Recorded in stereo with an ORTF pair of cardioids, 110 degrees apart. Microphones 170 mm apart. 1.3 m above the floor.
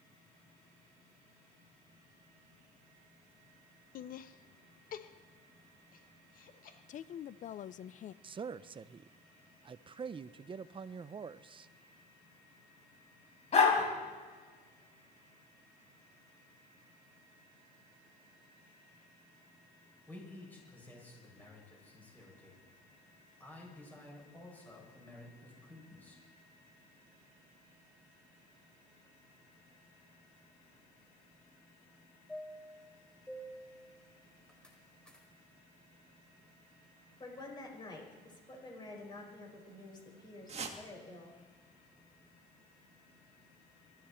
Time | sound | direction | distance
4.0 | laughter | 55° left | 0.7 m
6.9 | a woman speaking | 50° left | 0.6 m
8.2 | a man speaking | 30° right | 0.6 m
13.5 | a dog barking | 40° left | 4 m
20.1 | a man speaking | 10° left | 7 m
32.3 | a chime | 5° left | 4 m
37.2 | a woman speaking | 25° left | 5.5 m
40.5 | a whoosh | 40° right | 1.9 m